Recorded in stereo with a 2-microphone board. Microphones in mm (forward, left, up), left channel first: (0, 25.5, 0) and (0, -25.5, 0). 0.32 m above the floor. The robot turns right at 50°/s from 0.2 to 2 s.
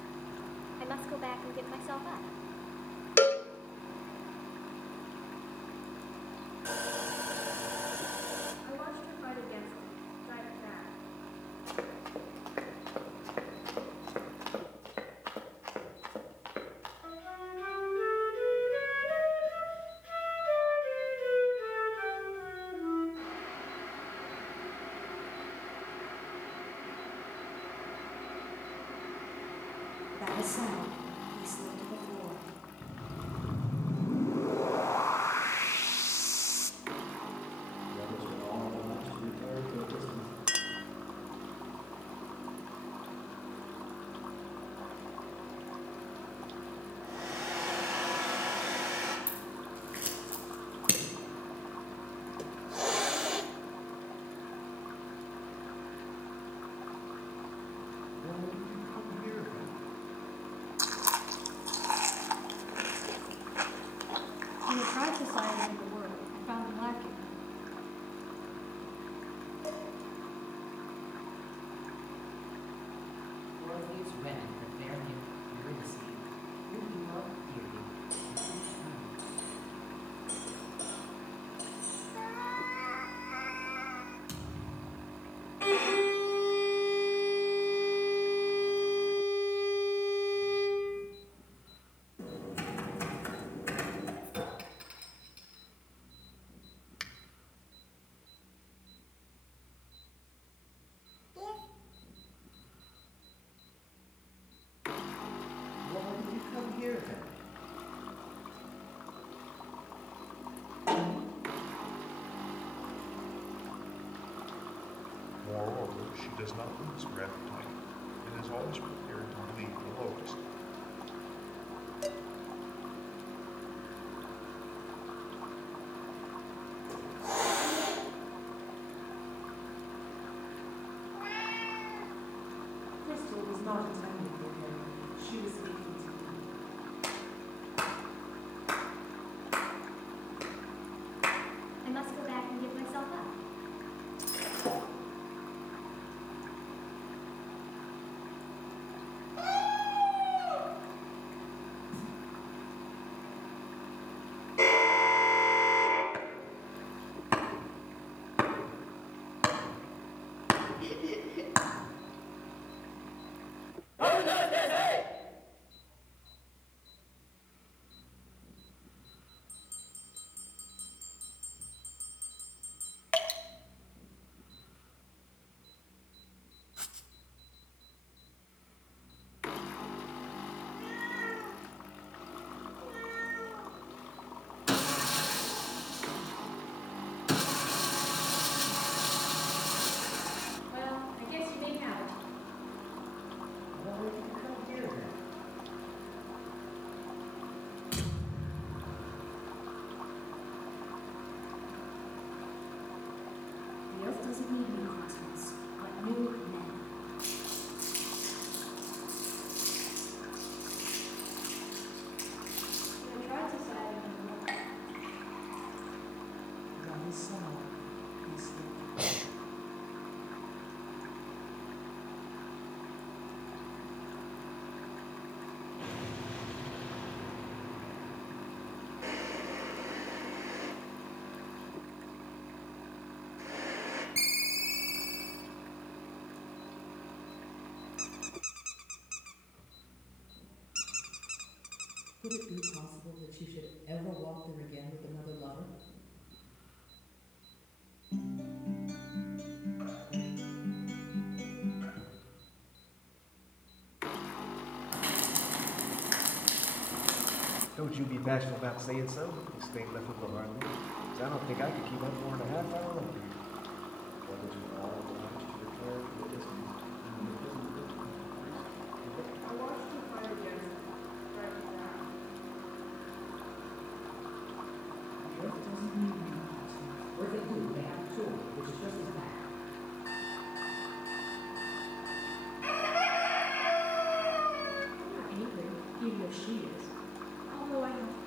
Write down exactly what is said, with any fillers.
I must go back and give myself up. I watched her fight against him, drive it back. That was sound. He slid to the floor. That was all I want to repair the distance. When I tried society of the world, I found it lacking. Worldviews women for fair purity, really love theory, here then. Moreover, she does not lose her appetite and is always prepared to bleed the lowest. Crystal was not intended for him. She was speaking to me. I must go back and give myself up. Doesn't need new cosmos, but new men. I tried to decide on the world. That is so. He slipped. Could it be possible that she should ever walk there again with another lover? Don't you be bashful about saying so. You stayed left with behind me. I don't think I could keep up more than a half hour longer. What did you all want to repair for the distance? I watched you fight against or if they do, they have a tool, which is just as bad. I'm not angry, even if she is. Although I have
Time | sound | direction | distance
0.8 | a woman speaking | 80° right | 1.0 m
3.2 | a cowbell | 45° left (ahead or behind) | 0.5 m
6.7 | sawing | 50° right (ahead or behind) | 1.8 m
8.6 | a woman speaking | 55° left (ahead or behind) | 4 m
11.7 | running footsteps | 60° right (ahead or behind) | 2.0 m
17.0 | a flute | 25° right (ahead or behind) | 4.5 m
23.1 | boiling | 50° left (ahead or behind) | 9 m
30.1 | a woman speaking | 5° right (ahead or behind) | 5.5 m
32.8 | a whoosh | 75° left (ahead or behind) | 0.7 m
37.9 | a man speaking | 15° left (ahead or behind) | 6.5 m
40.5 | a clink | 20° right (ahead or behind) | 0.6 m
47.0 | a hair dryer | 75° right (ahead or behind) | 4 m
49.3 | scissors | 40° right (ahead or behind) | 3.5 m
52.4 | a hiss | 15° right (ahead or behind) | 1.1 m
58.1 | a man speaking | 35° left (ahead or behind) | 3.5 m
60.8 | chewing | 65° right (ahead or behind) | 0.7 m
64.7 | a woman speaking | 40° right (ahead or behind) | 2.5 m
69.6 | dishes clattering | 70° left (ahead or behind) | 4 m
73.6 | a man speaking | 50° right (ahead or behind) | 4 m
78.1 | cutlery clinking | 65° left (ahead or behind) | 7 m
82.1 | a cat meowing | 30° left (ahead or behind) | 1.0 m
84.3 | a thud | 75° right (ahead or behind) | 2 m
85.6 | a violin | 55° left (ahead or behind) | 2.5 m
92.2 | typing on a keyboard | 55° left (ahead or behind) | 3 m
94.2 | a clink | 30° right (ahead or behind) | 3 m
97.0 | a finger snap | 10° left (ahead or behind) | 1.1 m
101.3 | a child speaking | 10° right (ahead or behind) | 0.8 m
105.8 | a man speaking | 10° left (ahead or behind) | 5 m
110.9 | a snare drum | 70° right (ahead or behind) | 9.5 m
115.4 | a man speaking | 15° left (ahead or behind) | 1.7 m
122.0 | dishes clattering | 5° right (ahead or behind) | 0.8 m
126.9 | a hiss | 65° right (ahead or behind) | 7.5 m
131.1 | a cat meowing | 30° left (ahead or behind) | 1.9 m
133.0 | a woman speaking | 65° right (ahead or behind) | 9 m
137.0 | a clap | 80° right | 5 m
141.8 | a woman speaking | 15° left (ahead or behind) | 4.5 m
144.2 | breaking glass | 60° left (ahead or behind) | 3 m
149.4 | a scream | 60° right (ahead or behind) | 9 m
151.9 | a snare drum | 55° right (ahead or behind) | 7.5 m
154.6 | a car horn | 80° left | 2 m
156.1 | chopping | 55° right (ahead or behind) | 2 m
160.8 | laughter | 5° left (ahead or behind) | 2.5 m
164.0 | a shout | 35° left (ahead or behind) | 1.1 m
169.5 | a bell | 65° right (ahead or behind) | 1.4 m
173.1 | dripping | 30° left (ahead or behind) | 1.3 m
176.8 | writing | 15° right (ahead or behind) | 0.8 m
180.7 | a cat meowing | centre (ahead or behind) | 2.0 m
184.7 | sawing | centre (ahead or behind) | 0.6 m
190.7 | a woman speaking | 40° left (ahead or behind) | 5.5 m
193.8 | a man speaking | 50° right (ahead or behind) | 5.5 m
197.9 | a thud | 35° left (ahead or behind) | 7 m
203.9 | a woman speaking | 55° left (ahead or behind) | 3.5 m
207.2 | crumpling | 35° left (ahead or behind) | 6.5 m
213.0 | a woman speaking | 25° left (ahead or behind) | 8.5 m
214.5 | a clink | 15° right (ahead or behind) | 4.5 m
216.8 | a woman speaking | 75° right (ahead or behind) | 5.5 m
219.0 | breathing | 25° right (ahead or behind) | 0.7 m
225.8 | an explosion | 25° left (ahead or behind) | 3.5 m
229.0 | a drawer | 80° right | 1.6 m
234.2 | a ringtone | 70° right (ahead or behind) | 1.6 m
238.0 | a squeak | 15° right (ahead or behind) | 0.6 m
242.2 | a woman speaking | 70° left (ahead or behind) | 7 m
248.1 | a guitar | 25° left (ahead or behind) | 7 m
252.0 | an explosion | 55° right (ahead or behind) | 9.5 m
254.9 | dripping | 40° right (ahead or behind) | 0.6 m
257.8 | a man speaking | 25° left (ahead or behind) | 1.8 m
264.2 | a man speaking | 25° right (ahead or behind) | 5.5 m
269.4 | a woman speaking | 50° left (ahead or behind) | 7.5 m
275.2 | a woman speaking | 35° right (ahead or behind) | 6.5 m
277.1 | a man speaking | 50° right (ahead or behind) | 4 m
280.1 | an alarm clock | 80° left | 3 m
282.6 | a bird | 40° left (ahead or behind) | 1.3 m
285.0 | a woman speaking | 50° right (ahead or behind) | 3 m